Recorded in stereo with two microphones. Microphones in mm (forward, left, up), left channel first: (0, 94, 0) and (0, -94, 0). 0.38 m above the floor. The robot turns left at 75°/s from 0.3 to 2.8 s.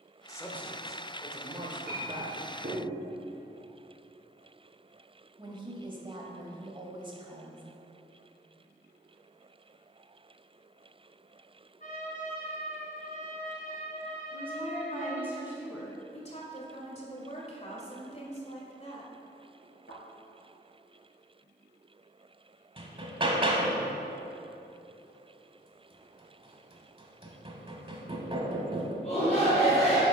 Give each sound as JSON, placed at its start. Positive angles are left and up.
{"t": 0.3, "sound": "a man speaking", "side_deg": 15, "distance_m": 1.5}
{"t": 1.9, "sound": "a clink", "side_deg": -60, "distance_m": 3.0}
{"t": 5.4, "sound": "a woman speaking", "side_deg": -25, "distance_m": 1.6}
{"t": 11.8, "sound": "a trumpet", "side_deg": 45, "distance_m": 1.9}
{"t": 14.3, "sound": "a woman speaking", "side_deg": -10, "distance_m": 3.0}
{"t": 16.1, "sound": "a woman speaking", "side_deg": 35, "distance_m": 2.0}
{"t": 19.9, "sound": "a thud", "side_deg": 75, "distance_m": 3.5}
{"t": 22.8, "sound": "hammering", "side_deg": -30, "distance_m": 1.0}
{"t": 29.0, "sound": "a shout", "side_deg": 35, "distance_m": 3.5}